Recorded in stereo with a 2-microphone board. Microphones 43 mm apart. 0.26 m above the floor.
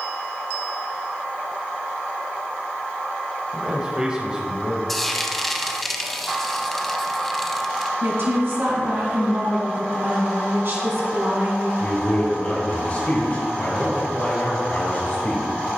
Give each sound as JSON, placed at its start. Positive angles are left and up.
{"t": 3.5, "sound": "a man speaking", "side_deg": -20, "distance_m": 0.9}
{"t": 4.9, "sound": "frying", "side_deg": 5, "distance_m": 0.6}
{"t": 8.0, "sound": "a woman speaking", "side_deg": -60, "distance_m": 2.0}
{"t": 11.8, "sound": "a man speaking", "side_deg": 40, "distance_m": 2.0}